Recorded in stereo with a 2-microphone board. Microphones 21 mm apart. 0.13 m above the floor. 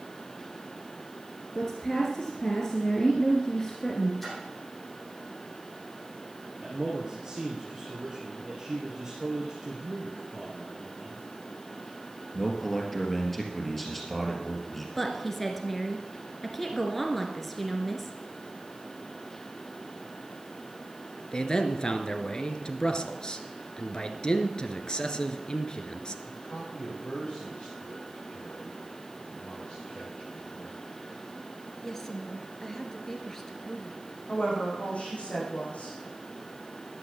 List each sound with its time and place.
1.6 s a woman speaking: 25° left (ahead or behind), 1.9 m
4.2 s a splash: 5° left (ahead or behind), 6 m
6.6 s a man speaking: 25° right (ahead or behind), 3.5 m
12.3 s a man speaking: 10° left (ahead or behind), 3 m
15.0 s a woman speaking: 5° left (ahead or behind), 1.7 m
21.3 s a man speaking: 35° left (ahead or behind), 1.5 m
26.2 s a man speaking: 80° left, 8.5 m
31.8 s a woman speaking: 15° left (ahead or behind), 2.5 m
34.3 s a woman speaking: 70° left (ahead or behind), 8.5 m